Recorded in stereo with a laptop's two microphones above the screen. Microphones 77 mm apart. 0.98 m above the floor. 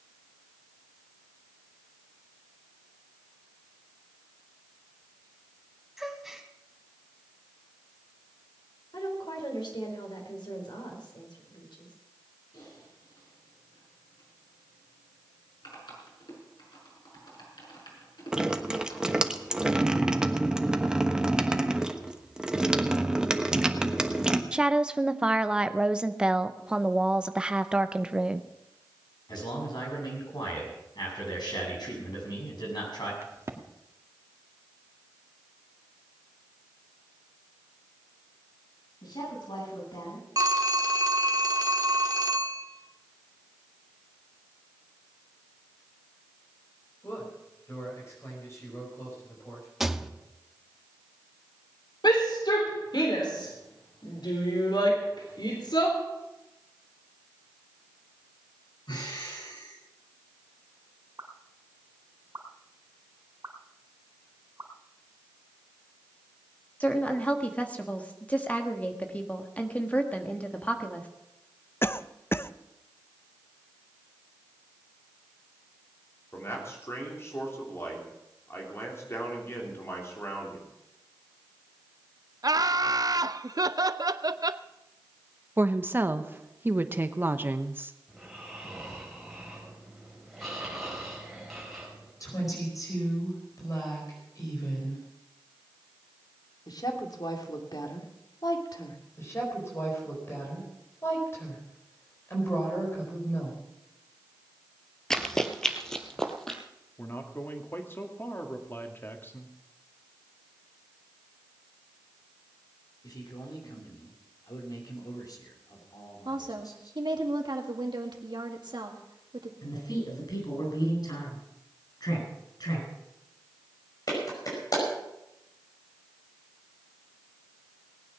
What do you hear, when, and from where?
6.0 s a gasp: 5° right (ahead or behind), 2.0 m
8.9 s a woman speaking: 75° left (ahead or behind), 4 m
12.5 s typing on a keyboard: 75° left (ahead or behind), 6 m
18.3 s dripping: 10° right (ahead or behind), 1.2 m
24.5 s a woman speaking: 10° right (ahead or behind), 0.6 m
29.3 s a man speaking: 65° left (ahead or behind), 7 m
33.2 s a crack: 35° right (ahead or behind), 1.8 m
39.0 s a woman speaking: 75° left (ahead or behind), 9 m
40.4 s a phone ringing: 55° right (ahead or behind), 1.2 m
47.0 s a man speaking: 35° left (ahead or behind), 5.5 m
49.8 s a rattle: 5° right (ahead or behind), 1.1 m
52.0 s a shout: 70° left (ahead or behind), 3.5 m
58.9 s breathing: 80° left, 7.5 m
61.2 s a pop: 40° right (ahead or behind), 3 m
66.8 s a woman speaking: 20° left (ahead or behind), 1.3 m
71.8 s a cough: 30° left (ahead or behind), 0.7 m
76.3 s a man speaking: 35° left (ahead or behind), 3 m
82.4 s laughter: 50° right (ahead or behind), 0.7 m
85.6 s a woman speaking: 25° right (ahead or behind), 1.0 m
88.1 s snoring: centre (ahead or behind), 4.5 m
92.2 s a woman speaking: 45° left (ahead or behind), 4.5 m
96.7 s a woman speaking: 60° left (ahead or behind), 2.5 m
99.2 s a woman speaking: 35° left (ahead or behind), 4 m
105.1 s running footsteps: 5° left (ahead or behind), 1.0 m
107.0 s a man speaking: 30° left (ahead or behind), 2 m
113.0 s a man speaking: 55° left (ahead or behind), 3 m
116.2 s a woman speaking: 70° right (ahead or behind), 2 m
119.6 s a man speaking: 60° left (ahead or behind), 9.5 m
124.1 s a clap: 50° left (ahead or behind), 5.5 m